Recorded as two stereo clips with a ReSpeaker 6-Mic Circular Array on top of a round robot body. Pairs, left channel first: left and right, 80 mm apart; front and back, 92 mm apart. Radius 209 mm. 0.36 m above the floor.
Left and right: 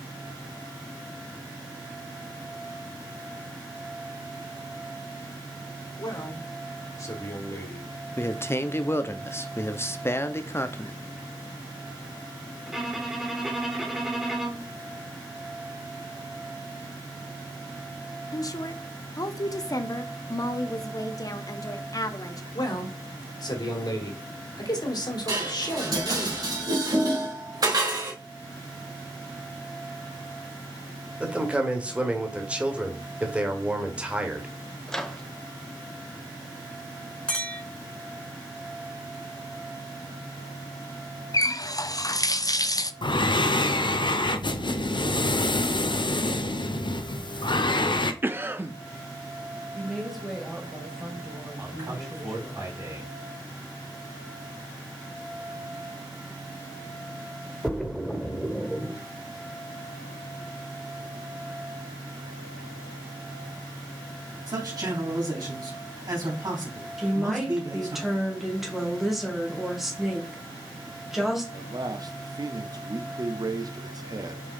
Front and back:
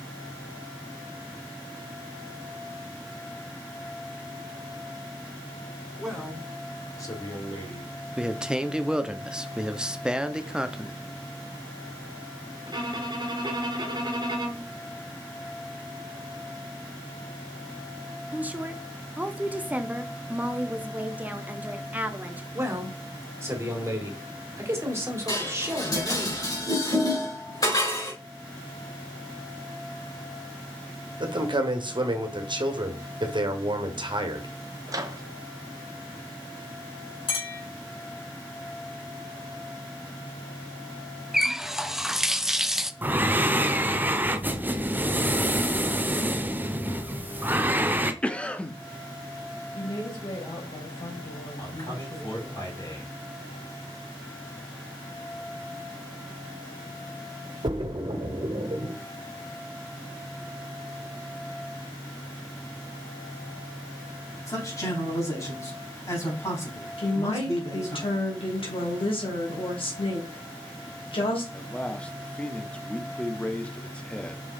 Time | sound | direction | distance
6.0 | a man speaking | 95° left | 2 m
8.2 | a man speaking | 105° left | 1.0 m
12.7 | a violin | 175° right | 1.8 m
18.3 | a woman speaking | 110° left | 1.1 m
22.5 | a man speaking | 120° left | 2 m
25.3 | dishes clattering | 50° right | 4 m
31.2 | a man speaking | 165° right | 1.7 m
34.9 | a microwave | 170° left | 1.2 m
37.3 | a clink | 10° left | 3.5 m
41.3 | a running tap | 95° left | 0.8 m
43.0 | breathing | 110° left | 0.7 m
48.2 | a cough | 65° right | 1.0 m
49.8 | a woman speaking | straight ahead | 3.5 m
51.6 | a man speaking | 40° right | 4.5 m
57.6 | a splash | 175° left | 1.5 m
64.5 | a man speaking | 50° right | 4 m
67.0 | a woman speaking | 5° right | 3 m
71.5 | a man speaking | 75° right | 1.2 m